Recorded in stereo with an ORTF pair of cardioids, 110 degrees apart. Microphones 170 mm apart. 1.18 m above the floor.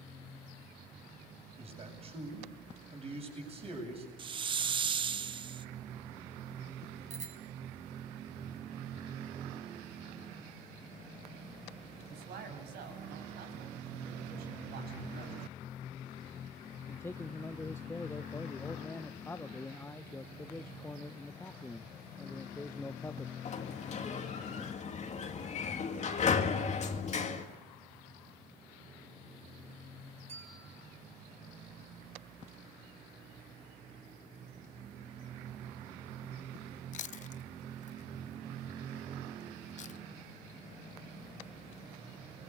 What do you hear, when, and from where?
1.6 s a man speaking: 35° right, 7.5 m
4.2 s a hiss: 30° right, 0.7 m
7.1 s a bicycle bell: 40° right, 6.5 m
12.0 s a man speaking: 70° right, 6 m
16.9 s a man speaking: 15° left, 0.7 m
23.4 s a sliding door: 45° left, 2 m
30.3 s a bell: 40° right, 7 m
36.9 s chewing: 50° left, 0.6 m